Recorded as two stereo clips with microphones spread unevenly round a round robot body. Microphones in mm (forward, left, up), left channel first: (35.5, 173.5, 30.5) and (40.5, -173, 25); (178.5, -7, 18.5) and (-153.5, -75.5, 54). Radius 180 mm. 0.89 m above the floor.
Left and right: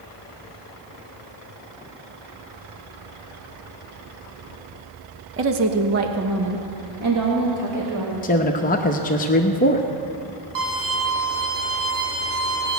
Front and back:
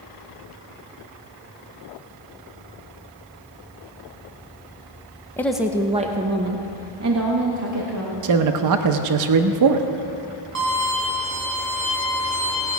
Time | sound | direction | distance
5.4 | a woman speaking | 60° right | 1.0 m
8.2 | a man speaking | 155° left | 0.7 m
10.6 | a violin | 130° right | 3.5 m